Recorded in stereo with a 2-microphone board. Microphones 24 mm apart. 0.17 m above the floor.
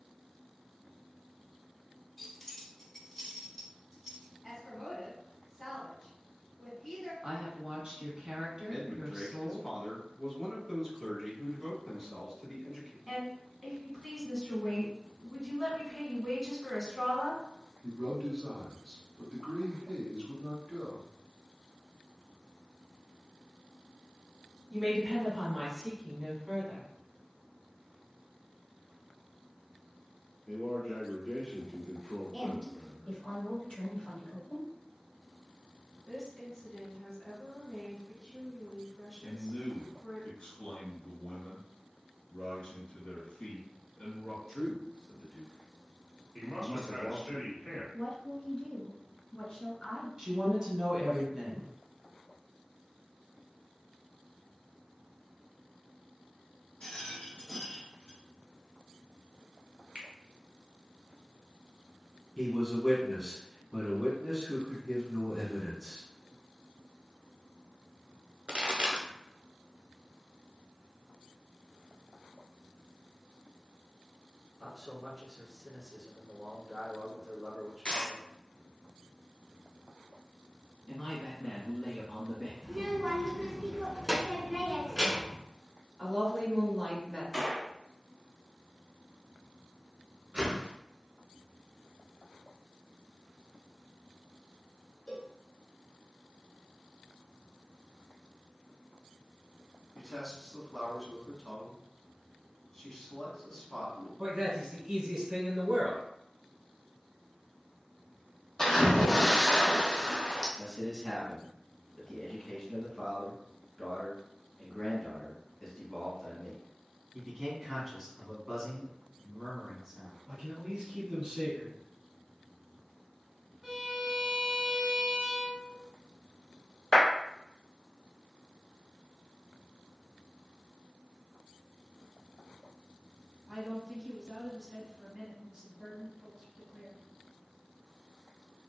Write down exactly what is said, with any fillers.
As promoted, salvage. With either I have watched your character, Edmund your Drake, soul. His father, was one of those clergy who devote themselves to the education. And if you please, Mister Waite, would you let me pay you wages for Estralla? He rubbed his eyes, but the green haze would not go. You may depend upon my seeking no further. A large aggregation can control funds. And if I will return and find it open? This incident has ever remained peculiarly precious. And new, exclaimed the women, rising to their feet. And rough truth, said the Duke. He must have had a steady hand. What will he do? What shall I do? She wanted to know everything. He was a witness, but a witness who could give no evidence. Not so much as her cynicism in the long dialogue with her lover which followed. Am I that man who lay upon the bed? No one could speak up and lay it. A lovely moonlight met. She tests the flowers with her tongue. She selects a spot. Why, that is the easiest thing in the world. Thus it has happened that the education of the father, daughter, and granddaughter has devolved on me. He became conscious of a buzzing, murmuring sound. I can at least keep them sacred. I don't think he was out of his head for a minute when this burden folks declared.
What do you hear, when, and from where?
2.2 s keys jangling: 15° left (ahead or behind), 0.8 m; by 4.3 s 5° right (ahead or behind), 1.4 m
4.4 s a woman speaking: 5° left (ahead or behind), 1.5 m
7.2 s a woman speaking: 35° right (ahead or behind), 1.3 m
8.7 s a man speaking: centre (ahead or behind), 1.6 m
13.1 s a woman speaking: 10° left (ahead or behind), 1.2 m
17.8 s a man speaking: 25° left (ahead or behind), 1.8 m
24.7 s a woman speaking: 20° right (ahead or behind), 1.1 m
30.5 s a man speaking: 15° left (ahead or behind), 1.6 m
32.3 s a woman speaking: 45° left (ahead or behind), 1.5 m
36.1 s a woman speaking: centre (ahead or behind), 1.3 m
39.2 s a man speaking: 35° left (ahead or behind), 1.8 m
44.5 s a man speaking: centre (ahead or behind), 1.7 m
46.3 s a man speaking: 35° left (ahead or behind), 1.4 m
47.9 s a woman speaking: 35° left (ahead or behind), 1.7 m
50.2 s a woman speaking: 30° right (ahead or behind), 1.3 m
56.8 s a rattle: 40° left (ahead or behind), 1.8 m
60.0 s a finger snap: 30° right (ahead or behind), 1.1 m
62.4 s a man speaking: centre (ahead or behind), 1.2 m
68.5 s a pop: 45° right (ahead or behind), 0.8 m
74.6 s a man speaking: centre (ahead or behind), 1.4 m
77.8 s a dropped coin: 40° left (ahead or behind), 0.5 m
80.9 s a man speaking: 40° left (ahead or behind), 1.9 m
82.6 s a child speaking: 15° right (ahead or behind), 0.9 m
86.0 s a woman speaking: 15° right (ahead or behind), 1.9 m
87.3 s a gunshot: 10° right (ahead or behind), 1.1 m
90.3 s a whoosh: 35° right (ahead or behind), 1.0 m
95.1 s a cowbell: 50° left (ahead or behind), 0.9 m
100.0 s a man speaking: 20° left (ahead or behind), 1.0 m
104.2 s a man speaking: 25° right (ahead or behind), 1.4 m
108.6 s a splash: 15° left (ahead or behind), 1.4 m
110.6 s a man speaking: 15° left (ahead or behind), 1.2 m
117.1 s a man speaking: 5° right (ahead or behind), 1.0 m
120.3 s a man speaking: 25° right (ahead or behind), 1.3 m
123.6 s a violin: centre (ahead or behind), 0.9 m
126.9 s a clap: 30° left (ahead or behind), 1.9 m
133.5 s a woman speaking: 10° right (ahead or behind), 1.2 m